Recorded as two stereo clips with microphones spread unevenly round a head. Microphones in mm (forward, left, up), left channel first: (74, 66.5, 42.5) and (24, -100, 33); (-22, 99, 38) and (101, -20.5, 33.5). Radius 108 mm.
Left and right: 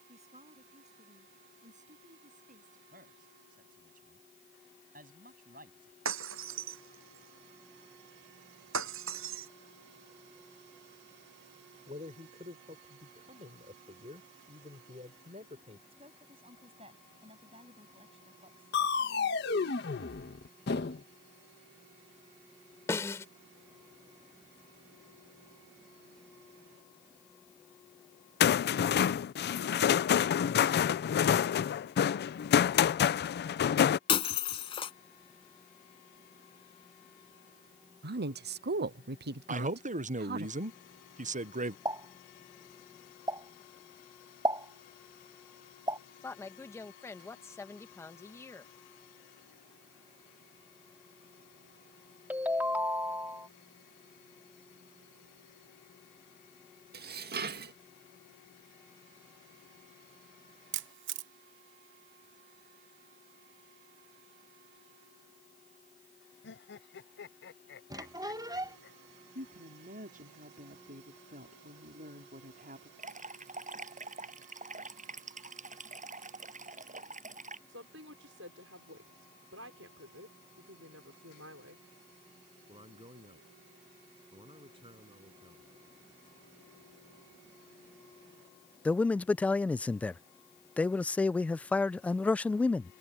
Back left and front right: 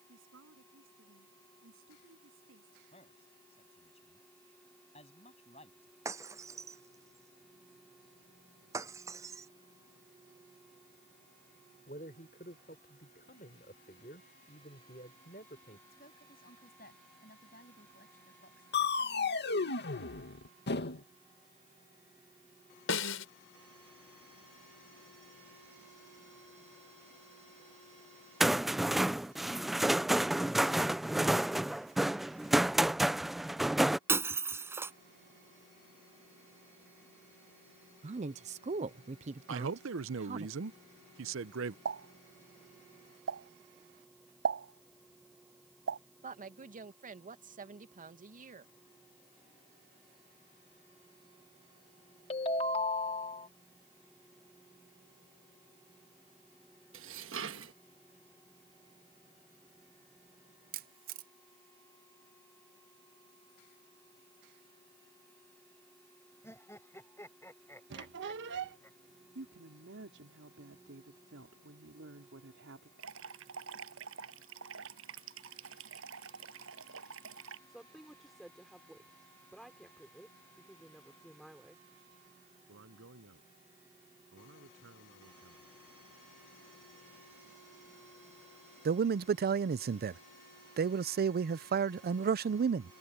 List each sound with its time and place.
0.1 s a woman speaking: 55° right; by 2.8 s 65° right
2.9 s a man speaking: 160° right
6.0 s breaking glass: 120° right
11.9 s a man speaking: 170° right
15.9 s a woman speaking: 170° right
18.7 s crushing: 115° left
22.9 s a snare drum: 150° left
28.4 s a rattle: 45° left
34.1 s breaking glass: 30° left
38.0 s a woman speaking: 95° right
39.5 s a man speaking: 60° right
41.9 s a pop: 40° right
46.2 s a woman speaking: straight ahead
52.3 s a ringtone: 170° left
56.9 s dishes clattering: 80° right
60.7 s a camera shutter: 95° right
66.4 s laughter: 60° left
67.9 s a squeak: 35° right
69.3 s a woman speaking: 65° right
73.0 s dripping: 60° right
77.7 s a woman speaking: 135° right
82.7 s a man speaking: 45° right
88.8 s a man speaking: 10° right